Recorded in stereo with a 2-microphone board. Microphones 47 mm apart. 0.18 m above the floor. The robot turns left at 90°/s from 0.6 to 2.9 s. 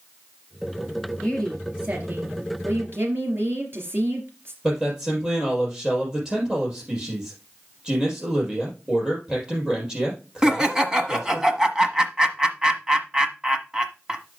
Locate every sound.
1.2 s a woman speaking: 30° left, 3 m; by 4.5 s 120° right, 3 m
4.6 s a man speaking: 10° right (ahead or behind), 4.5 m
10.4 s laughter: 15° right (ahead or behind), 1.0 m